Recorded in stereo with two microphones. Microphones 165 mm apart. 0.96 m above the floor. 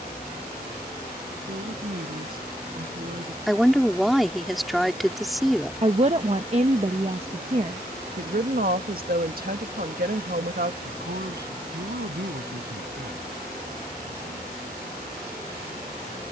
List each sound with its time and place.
1.5 s a woman speaking: 70° right (ahead or behind); by 3.4 s 60° right (ahead or behind)
3.5 s a woman speaking: centre (ahead or behind)
5.8 s a woman speaking: 40° right (ahead or behind)
8.2 s a woman speaking: 65° right (ahead or behind)
10.8 s a man speaking: 85° right